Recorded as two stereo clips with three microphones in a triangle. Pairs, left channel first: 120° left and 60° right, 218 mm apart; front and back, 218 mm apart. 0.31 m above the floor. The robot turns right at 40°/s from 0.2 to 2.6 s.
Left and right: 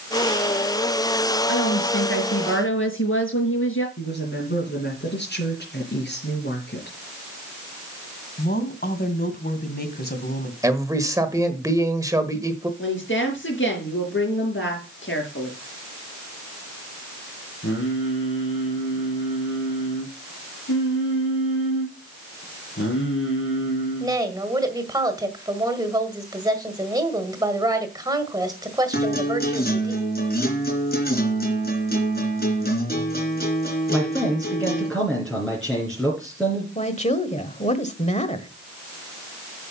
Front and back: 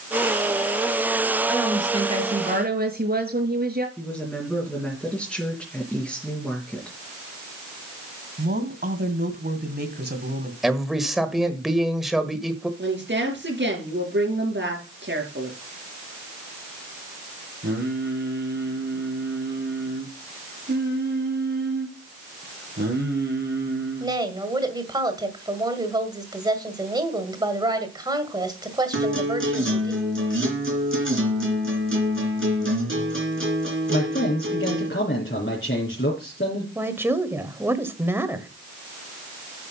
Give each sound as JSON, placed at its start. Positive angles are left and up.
{"t": 1.5, "sound": "a woman speaking", "azimuth_deg": 90, "distance_m": 5.5}
{"t": 4.0, "sound": "a woman speaking", "azimuth_deg": 85, "distance_m": 3.5}
{"t": 8.4, "sound": "a woman speaking", "azimuth_deg": 150, "distance_m": 2.0}
{"t": 10.6, "sound": "a man speaking", "azimuth_deg": -95, "distance_m": 1.2}
{"t": 12.8, "sound": "a woman speaking", "azimuth_deg": 150, "distance_m": 5.5}
{"t": 17.6, "sound": "singing", "azimuth_deg": 140, "distance_m": 4.0}
{"t": 24.0, "sound": "a woman speaking", "azimuth_deg": -120, "distance_m": 1.7}
{"t": 28.9, "sound": "a guitar", "azimuth_deg": 165, "distance_m": 3.5}
{"t": 33.9, "sound": "a man speaking", "azimuth_deg": 35, "distance_m": 3.5}
{"t": 36.8, "sound": "a woman speaking", "azimuth_deg": 110, "distance_m": 1.3}